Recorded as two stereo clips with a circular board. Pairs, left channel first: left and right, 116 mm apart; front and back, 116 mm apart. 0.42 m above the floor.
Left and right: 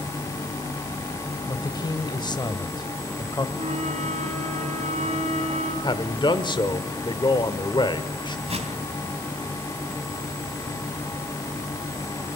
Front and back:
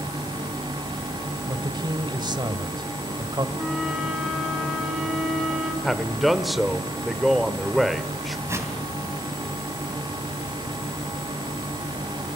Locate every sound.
1.5 s a woman speaking: 135° left, 1.6 m
3.6 s a flute: 95° right, 3 m
5.8 s a man speaking: 90° left, 1.4 m
8.5 s a whoosh: 115° right, 2.5 m